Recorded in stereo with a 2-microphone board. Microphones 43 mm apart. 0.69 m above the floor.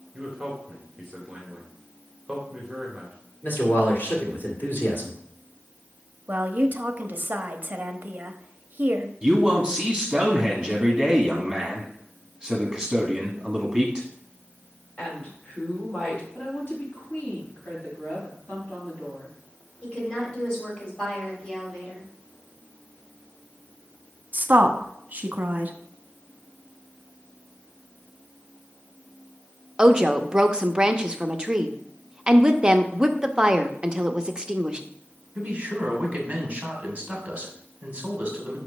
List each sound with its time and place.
0.1 s a man speaking: 10° right (ahead or behind), 2 m
3.4 s a man speaking: 55° left (ahead or behind), 2 m
6.3 s a woman speaking: 40° right (ahead or behind), 0.8 m
9.2 s a man speaking: 5° right (ahead or behind), 1.2 m
15.0 s a woman speaking: 30° left (ahead or behind), 2.5 m
16.4 s a woman speaking: 45° left (ahead or behind), 4 m
19.8 s a woman speaking: 25° left (ahead or behind), 4 m
24.3 s a woman speaking: 40° right (ahead or behind), 0.8 m
29.8 s a woman speaking: 20° right (ahead or behind), 0.6 m
35.4 s a man speaking: 30° right (ahead or behind), 2.5 m